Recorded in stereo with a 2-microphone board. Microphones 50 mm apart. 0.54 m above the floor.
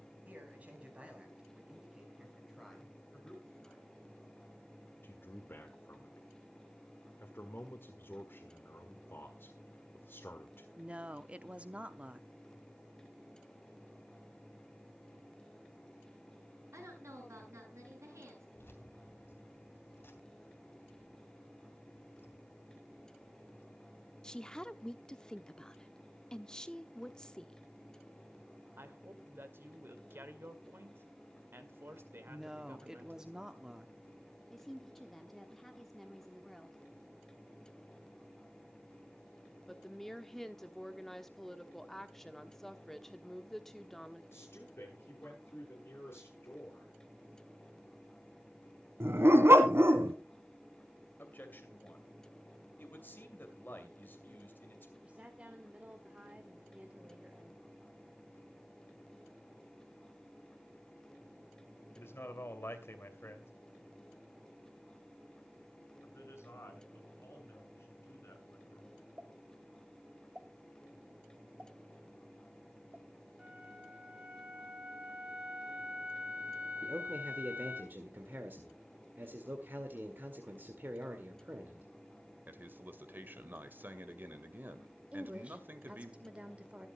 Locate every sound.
0.2 s a man speaking: 40° right (ahead or behind), 4.5 m; by 3.9 s 15° left (ahead or behind), 6 m
5.0 s a man speaking: 50° left (ahead or behind), 1.6 m
10.8 s a woman speaking: 25° right (ahead or behind), 0.8 m
16.7 s a woman speaking: 75° right (ahead or behind), 8 m
18.6 s keys jangling: 50° left (ahead or behind), 2.5 m
24.2 s a woman speaking: 15° left (ahead or behind), 0.8 m
28.8 s a woman speaking: 55° right (ahead or behind), 1.9 m
32.3 s a woman speaking: 15° right (ahead or behind), 0.8 m
34.5 s a woman speaking: 5° left (ahead or behind), 1.4 m
39.7 s a woman speaking: 5° left (ahead or behind), 1.2 m
44.3 s a man speaking: 55° left (ahead or behind), 9 m
49.0 s a dog barking: 60° right (ahead or behind), 1.8 m
51.2 s a man speaking: 40° left (ahead or behind), 2.5 m
55.0 s a woman speaking: 25° right (ahead or behind), 1.6 m
62.0 s a man speaking: 60° left (ahead or behind), 2.5 m
66.0 s a man speaking: 65° left (ahead or behind), 6.5 m
69.2 s a pop: 25° right (ahead or behind), 1.4 m
73.4 s a flute: 30° right (ahead or behind), 3.5 m
76.8 s a man speaking: 45° right (ahead or behind), 1.9 m
82.5 s a man speaking: 40° right (ahead or behind), 1.7 m
85.1 s a woman speaking: 25° right (ahead or behind), 2 m